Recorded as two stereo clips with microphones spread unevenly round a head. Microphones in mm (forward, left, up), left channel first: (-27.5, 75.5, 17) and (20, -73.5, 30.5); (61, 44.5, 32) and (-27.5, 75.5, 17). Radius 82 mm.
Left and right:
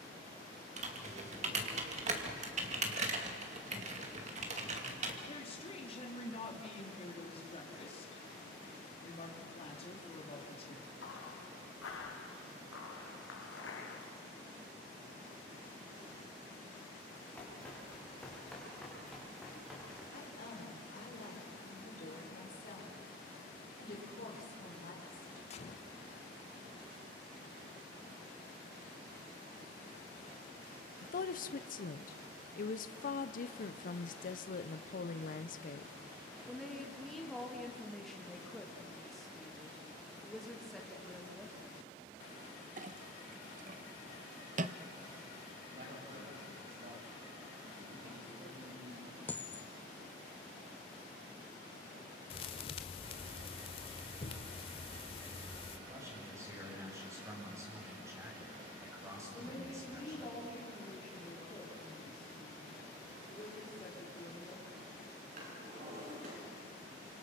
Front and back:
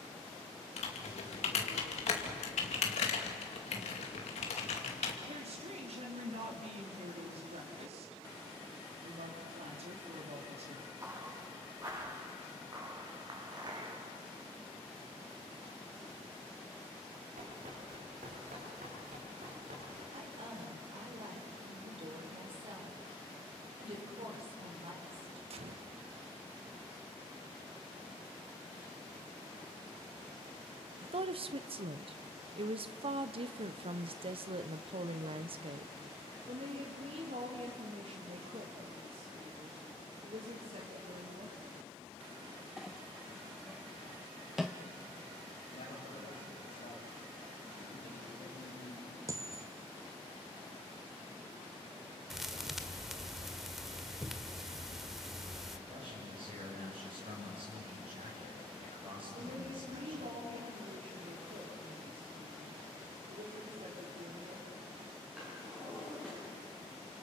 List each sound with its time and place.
0.8 s typing on a keyboard: 25° right, 2.5 m
5.2 s a woman speaking: 160° left, 3.5 m
11.0 s footsteps: 100° left, 6.5 m; by 14.2 s 125° left, 3.5 m
17.4 s running footsteps: 170° right, 7.5 m; by 20.0 s 160° right, 9.5 m
20.1 s a woman speaking: 140° left, 5.5 m
25.5 s a gunshot: 160° left, 0.8 m
31.0 s a woman speaking: 145° left, 0.9 m
36.5 s a woman speaking: 165° right, 2.5 m
42.8 s a clink: 105° right, 0.9 m
45.7 s a man speaking: 35° right, 7 m
49.3 s a dropped coin: 175° right, 0.8 m
52.3 s a thud: 60° left, 1.4 m
55.9 s a man speaking: 145° right, 8 m
59.3 s a woman speaking: 170° left, 4.5 m
65.4 s a drawer: 110° right, 9 m